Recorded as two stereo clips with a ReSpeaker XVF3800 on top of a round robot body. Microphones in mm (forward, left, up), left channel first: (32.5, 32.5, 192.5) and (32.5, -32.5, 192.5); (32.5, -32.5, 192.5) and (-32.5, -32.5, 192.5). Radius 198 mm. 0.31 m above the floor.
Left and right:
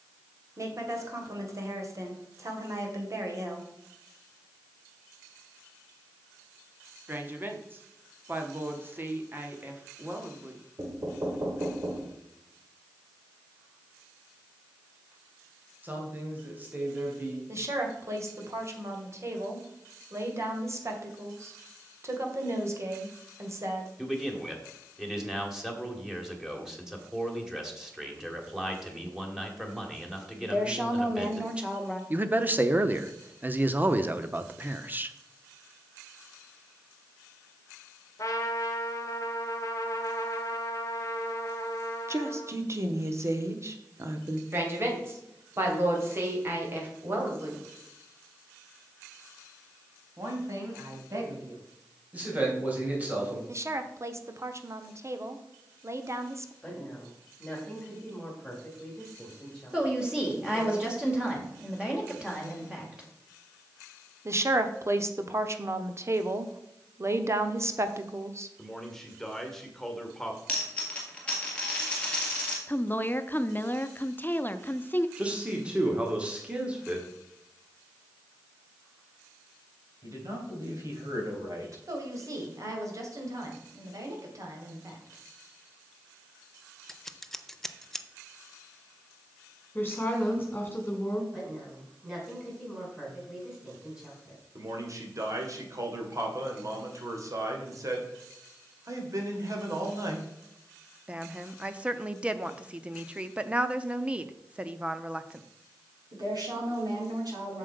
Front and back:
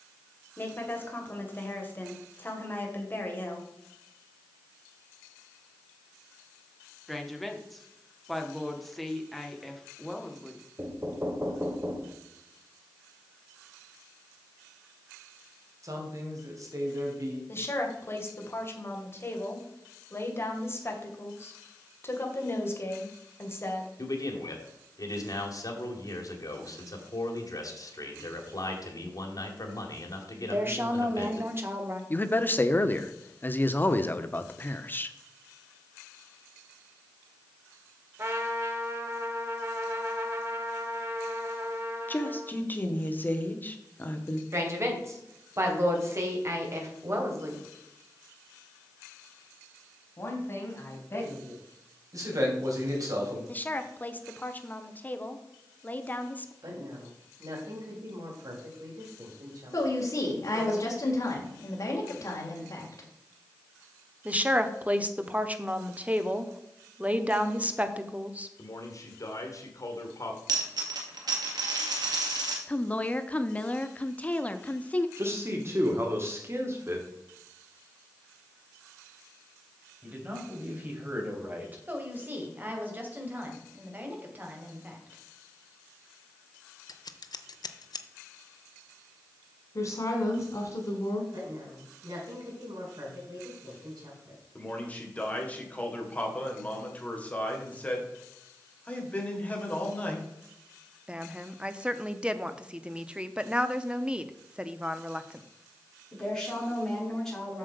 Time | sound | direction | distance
0.6 | a woman speaking | 60° right | 2.5 m
7.1 | a woman speaking | 90° right | 1.6 m
10.8 | knocking | 130° right | 1.5 m
15.8 | a man speaking | 150° right | 2.5 m
17.5 | a woman speaking | 50° right | 2.5 m
24.0 | a man speaking | 5° right | 2.5 m
30.4 | a woman speaking | 155° right | 1.8 m
32.1 | a man speaking | 45° right | 1.0 m
38.2 | a trumpet | 130° left | 1.3 m
42.1 | a woman speaking | 55° right | 1.6 m
44.5 | a woman speaking | 140° right | 3 m
50.2 | a man speaking | 50° right | 3 m
52.1 | a man speaking | 155° right | 3 m
53.5 | a woman speaking | 60° right | 1.2 m
56.6 | a woman speaking | 175° left | 2.5 m
59.7 | a woman speaking | 15° right | 2.5 m
64.2 | a woman speaking | 120° right | 1.2 m
68.6 | a man speaking | 5° left | 2 m
70.5 | a dropped coin | 165° left | 1.5 m
72.7 | a woman speaking | 50° left | 1.0 m
75.2 | a man speaking | 155° right | 2 m
80.0 | a man speaking | 120° right | 3.5 m
81.9 | a woman speaking | 120° right | 2.5 m
86.9 | scissors | 5° left | 0.7 m
89.8 | a woman speaking | 25° left | 1.9 m
91.3 | a woman speaking | 165° right | 4 m
94.5 | a man speaking | 65° right | 2.5 m
101.1 | a woman speaking | 130° right | 0.9 m
106.1 | a woman speaking | 85° right | 5.5 m